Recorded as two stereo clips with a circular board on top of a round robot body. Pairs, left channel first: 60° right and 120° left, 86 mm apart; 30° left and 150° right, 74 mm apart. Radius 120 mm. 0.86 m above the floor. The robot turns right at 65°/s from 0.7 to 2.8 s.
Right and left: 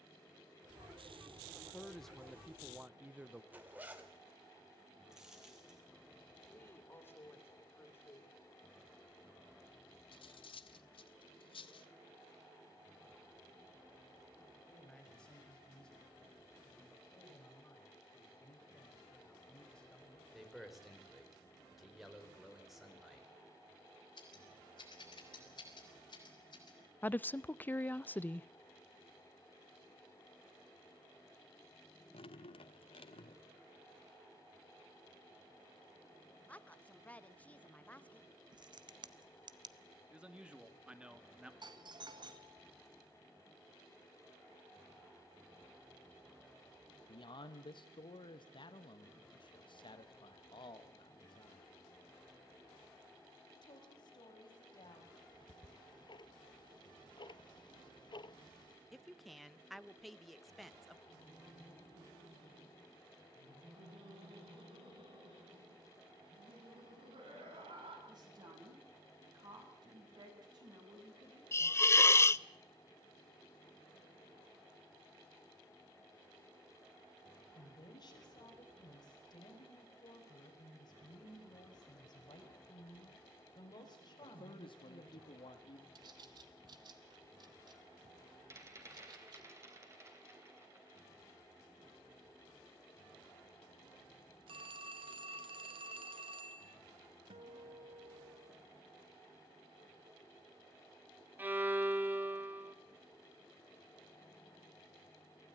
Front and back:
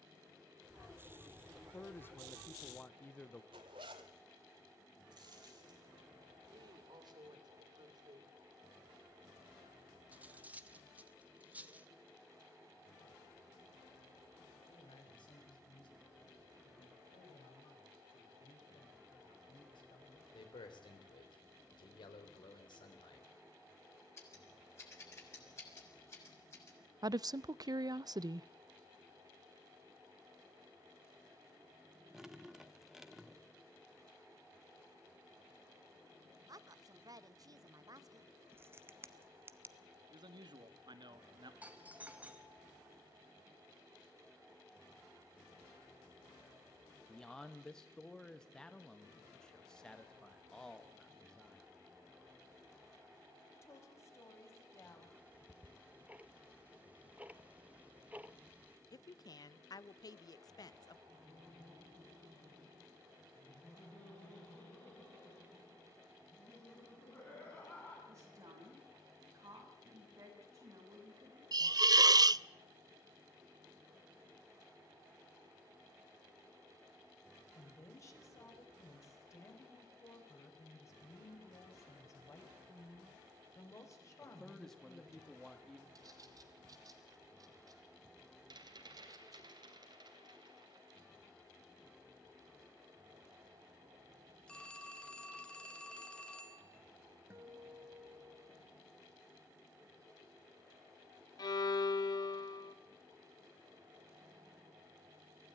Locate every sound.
1.6 s a man speaking: 10° right, 1.0 m; by 3.4 s 70° left, 1.0 m
3.5 s a zipper: 165° right, 0.6 m
5.1 s a dropped coin: 155° right, 0.9 m
6.5 s a woman speaking: 125° right, 3 m
10.1 s cutlery clinking: 80° right, 1.0 m
14.6 s a man speaking: 20° left, 6 m
20.3 s a man speaking: 35° left, 4 m
24.2 s scissors: 25° right, 6.5 m
27.0 s a woman speaking: 125° right, 0.5 m
32.1 s dripping: 65° right, 1.4 m
36.5 s a woman speaking: 130° right, 1.4 m
38.5 s a crack: 150° left, 1.0 m
40.1 s a man speaking: 160° right, 2.0 m
41.6 s a doorbell: 140° left, 2 m
47.1 s a man speaking: 50° right, 1.3 m
53.5 s a woman speaking: 20° right, 5 m
55.1 s ticking: 80° right, 1.0 m
58.9 s a woman speaking: 30° left, 1.0 m
61.1 s laughter: 100° left, 7.5 m
68.1 s a woman speaking: 160° left, 7 m
71.5 s a hiss: 120° right, 0.5 m
77.5 s a woman speaking: 20° right, 5.5 m
84.2 s a man speaking: 55° right, 2 m
86.0 s a bird: 160° left, 1.2 m
88.5 s a rattle: straight behind, 3.5 m
94.5 s a phone ringing: 105° left, 1.9 m
97.3 s a guitar: 150° left, 0.7 m
101.4 s a violin: 55° left, 1.2 m